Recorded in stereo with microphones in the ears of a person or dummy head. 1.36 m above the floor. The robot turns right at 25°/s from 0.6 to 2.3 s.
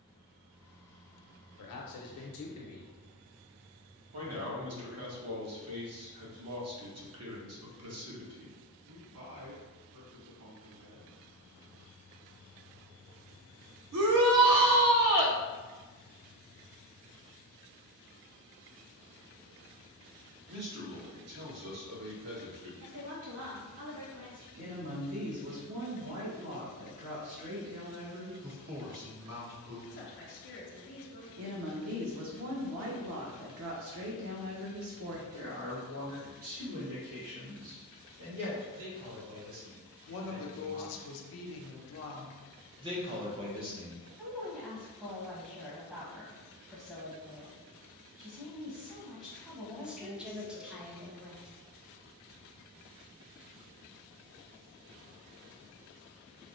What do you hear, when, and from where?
1.6 s a man speaking: 70° left (ahead or behind), 0.7 m
4.1 s a man speaking: 65° right (ahead or behind), 0.9 m
8.8 s a man speaking: 70° right (ahead or behind), 1.8 m
13.9 s a shout: 65° right (ahead or behind), 0.6 m
20.5 s a man speaking: 80° right, 1.7 m
22.8 s a woman speaking: 70° right (ahead or behind), 1.6 m
24.6 s a woman speaking: 80° right, 2.0 m
28.4 s a man speaking: 80° right, 1.4 m
29.9 s a woman speaking: 60° left (ahead or behind), 0.6 m
31.4 s a woman speaking: 65° right (ahead or behind), 0.8 m
35.3 s a man speaking: 75° right (ahead or behind), 1.5 m
38.7 s a man speaking: 70° right (ahead or behind), 1.1 m
40.1 s a woman speaking: 70° left (ahead or behind), 0.6 m
42.8 s a man speaking: 25° right (ahead or behind), 0.7 m
44.2 s a woman speaking: 5° right (ahead or behind), 0.6 m
49.8 s a woman speaking: centre (ahead or behind), 0.7 m